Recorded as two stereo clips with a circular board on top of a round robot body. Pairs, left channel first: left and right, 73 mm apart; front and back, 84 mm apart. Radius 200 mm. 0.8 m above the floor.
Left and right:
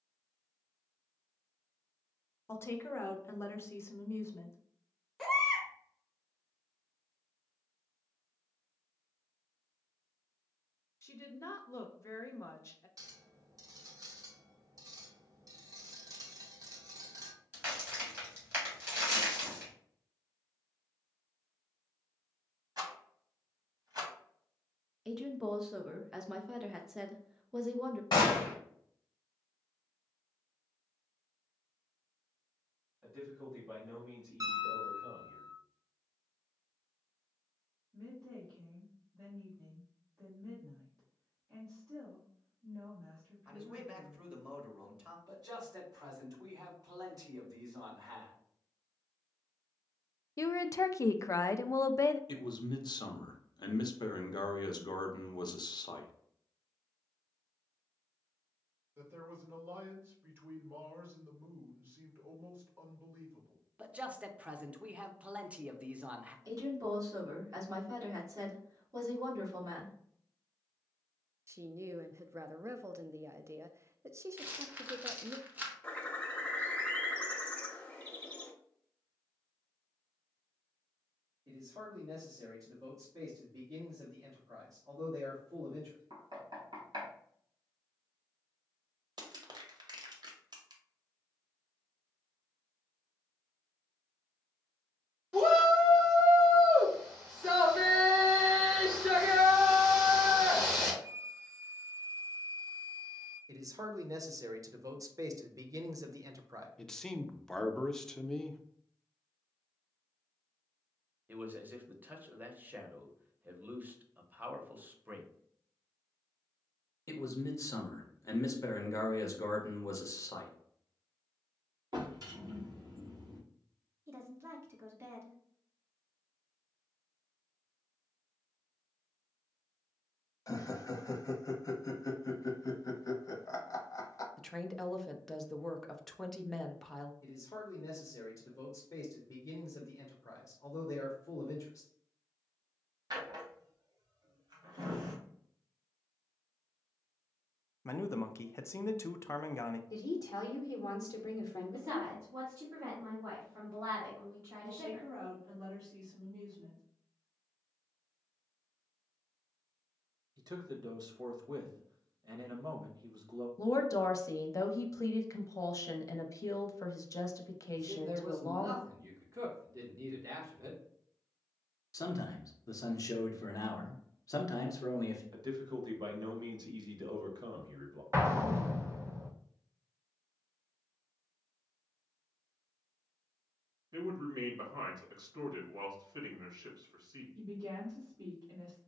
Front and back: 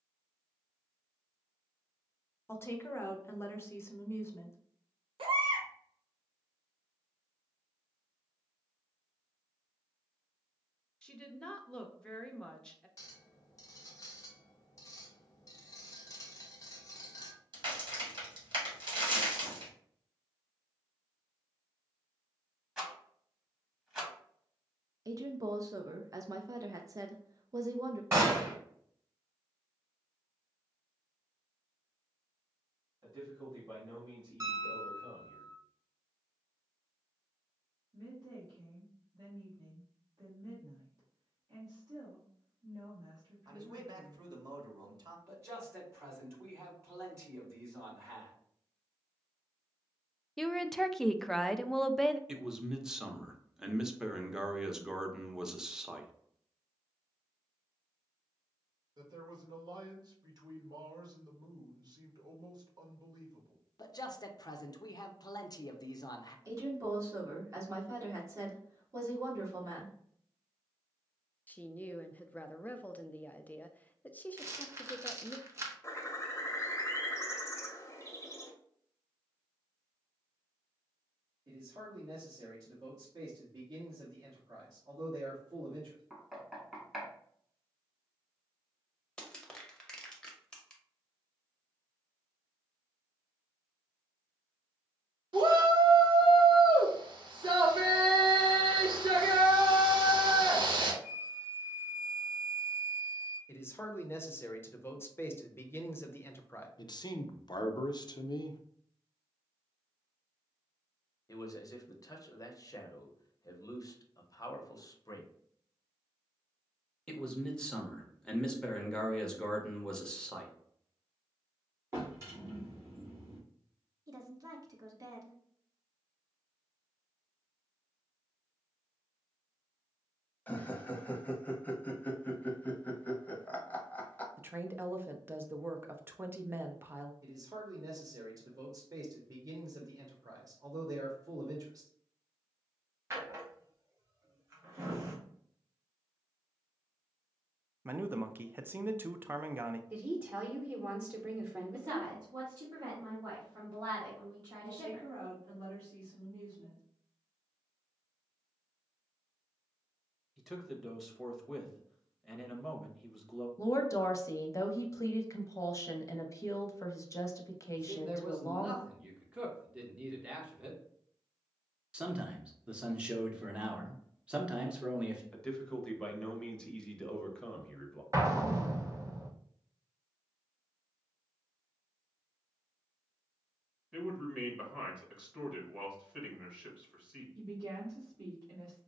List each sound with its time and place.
2.5 s a woman speaking: 50° left, 0.8 m
5.2 s a baby crying: straight behind, 0.9 m
11.0 s a woman speaking: 75° left, 0.8 m
13.0 s a clink: 55° right, 0.5 m
17.5 s a crack: 150° right, 1.8 m
22.8 s a rattle: 100° right, 1.6 m
25.1 s a woman speaking: 170° right, 0.6 m
28.1 s a gunshot: 120° left, 1.0 m
33.0 s a man speaking: 150° right, 2.0 m
34.4 s a piano: 125° right, 1.8 m
37.9 s a woman speaking: 135° right, 1.3 m
43.5 s a man speaking: 165° right, 1.4 m
45.3 s a man speaking: 125° right, 2 m
50.4 s a woman speaking: 85° left, 0.5 m
52.3 s a man speaking: 95° left, 0.7 m
59.0 s a man speaking: 150° right, 1.4 m
63.8 s a man speaking: 20° right, 0.7 m
66.5 s a woman speaking: 130° right, 1.8 m
71.5 s a woman speaking: 60° right, 0.5 m
74.4 s a rattle: 145° right, 1.0 m
75.8 s a bird: 30° left, 1.1 m
81.5 s a man speaking: 130° right, 1.3 m
86.1 s knocking: 95° right, 1.5 m
89.2 s crushing: 80° right, 1.0 m
95.3 s a shout: 160° right, 1.2 m
101.0 s a flute: 145° right, 1.5 m
103.5 s a man speaking: 60° right, 0.8 m
106.8 s a man speaking: 10° left, 0.7 m
111.3 s a man speaking: 30° right, 0.9 m
117.1 s a man speaking: 75° left, 0.9 m
121.9 s a drawer: 125° right, 1.8 m
124.1 s a woman speaking: 140° right, 1.1 m
130.5 s laughter: 65° left, 0.9 m
134.4 s a woman speaking: 170° left, 0.7 m
137.2 s a man speaking: 130° left, 0.8 m
143.1 s a drawer: 120° right, 0.7 m
147.8 s a man speaking: 120° left, 0.5 m
149.9 s a woman speaking: 110° left, 0.9 m
151.7 s a woman speaking: 140° right, 1.3 m
154.6 s a woman speaking: 135° right, 1.9 m
160.4 s a man speaking: 90° right, 1.2 m
163.6 s a woman speaking: 50° left, 0.8 m
167.7 s a man speaking: 105° right, 1.1 m
171.9 s a man speaking: 105° left, 0.8 m
175.3 s a man speaking: 80° right, 1.0 m
178.1 s an explosion: 135° right, 1.0 m
183.9 s a man speaking: 105° right, 1.3 m
187.3 s a woman speaking: 130° right, 1.8 m